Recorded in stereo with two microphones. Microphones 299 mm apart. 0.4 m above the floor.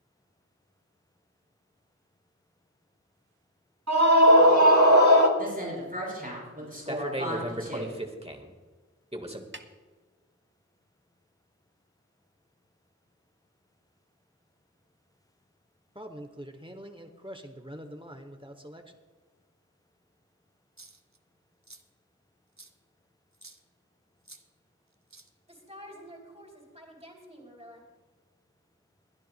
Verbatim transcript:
This ended the first half with the score Saturday, November twenty-fifth came. It was a... Problem included handling and crushing the run of the mine without selection. The stars in their courses fight against me, Marilla.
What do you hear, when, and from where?
3.9 s a scream: 60° right (ahead or behind), 2.5 m; by 5.3 s 65° right (ahead or behind), 2 m
5.4 s a woman speaking: 30° right (ahead or behind), 5.5 m
6.9 s a man speaking: 20° right (ahead or behind), 1.4 m
9.5 s a snare drum: 40° right (ahead or behind), 0.8 m
15.9 s a man speaking: 15° right (ahead or behind), 0.8 m
20.8 s a dropped coin: 65° right (ahead or behind), 0.8 m
25.5 s a woman speaking: 20° right (ahead or behind), 3 m